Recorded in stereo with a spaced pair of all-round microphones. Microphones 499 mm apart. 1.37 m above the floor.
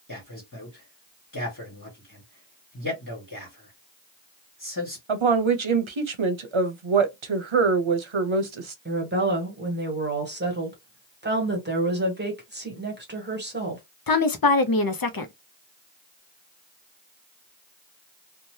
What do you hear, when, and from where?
0.1 s a man speaking: 40° left (ahead or behind), 1.3 m
5.1 s a woman speaking: 65° right (ahead or behind), 0.7 m
8.8 s a woman speaking: 20° right (ahead or behind), 1.3 m
14.1 s a woman speaking: 45° left (ahead or behind), 0.5 m